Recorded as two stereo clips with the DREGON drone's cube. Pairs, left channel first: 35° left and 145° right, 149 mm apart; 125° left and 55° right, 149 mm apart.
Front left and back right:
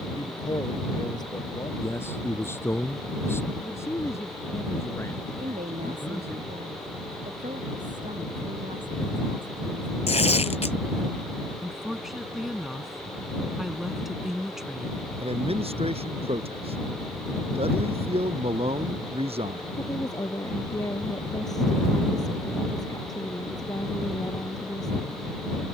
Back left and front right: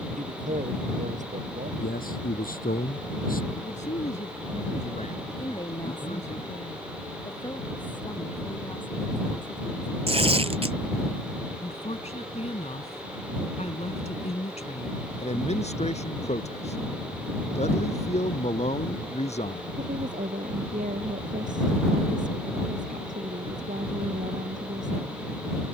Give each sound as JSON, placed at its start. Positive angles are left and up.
{"t": 0.2, "sound": "a man speaking", "azimuth_deg": -25}
{"t": 1.8, "sound": "a man speaking", "azimuth_deg": 110}
{"t": 3.5, "sound": "a man speaking", "azimuth_deg": 105}
{"t": 5.4, "sound": "a woman speaking", "azimuth_deg": -175}
{"t": 10.1, "sound": "tearing paper", "azimuth_deg": -10}
{"t": 11.6, "sound": "a woman speaking", "azimuth_deg": 130}
{"t": 15.2, "sound": "a man speaking", "azimuth_deg": 165}
{"t": 19.8, "sound": "a woman speaking", "azimuth_deg": -30}